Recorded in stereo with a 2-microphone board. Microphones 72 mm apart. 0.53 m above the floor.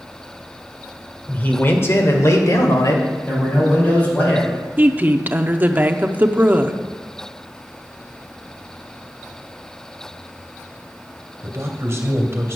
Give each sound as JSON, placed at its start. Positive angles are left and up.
{"t": 1.3, "sound": "a man speaking", "side_deg": 25, "distance_m": 1.7}
{"t": 3.3, "sound": "a man speaking", "side_deg": 25, "distance_m": 4.0}
{"t": 4.8, "sound": "a woman speaking", "side_deg": -25, "distance_m": 0.7}
{"t": 11.4, "sound": "a man speaking", "side_deg": -40, "distance_m": 2.0}